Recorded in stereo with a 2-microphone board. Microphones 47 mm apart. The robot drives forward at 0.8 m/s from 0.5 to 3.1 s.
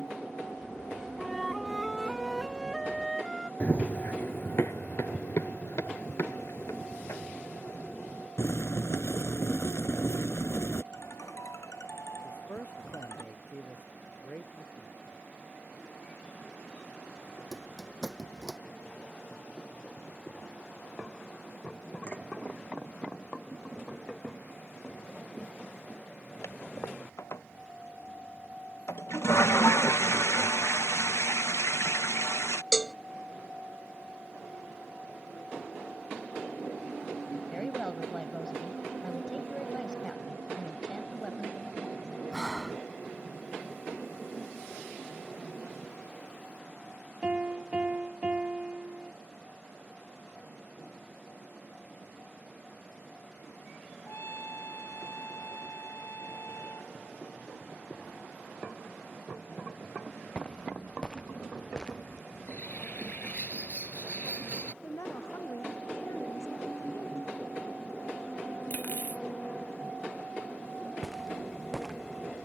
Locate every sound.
1.2 s a flute: centre (ahead or behind)
3.6 s running footsteps: 30° left (ahead or behind); by 8.3 s 75° left (ahead or behind)
8.4 s boiling: 70° left (ahead or behind)
10.9 s a ringtone: 85° left
12.2 s a man speaking: 40° left (ahead or behind)
17.5 s a squeak: centre (ahead or behind)
22.0 s dishes clattering: 30° left (ahead or behind)
26.4 s a toilet flushing: 75° left (ahead or behind)
32.7 s a cowbell: 5° right (ahead or behind)
37.5 s a woman speaking: 20° left (ahead or behind)
42.3 s breathing: 5° left (ahead or behind)
47.2 s a piano: 25° right (ahead or behind)
54.1 s a trumpet: 60° left (ahead or behind)
60.4 s footsteps: 20° left (ahead or behind); by 62.2 s 15° left (ahead or behind)
62.3 s a bird: 40° left (ahead or behind)
64.8 s a woman speaking: 80° left
68.7 s cutlery clinking: 35° left (ahead or behind)
71.0 s footsteps: centre (ahead or behind); by 72.4 s 10° left (ahead or behind)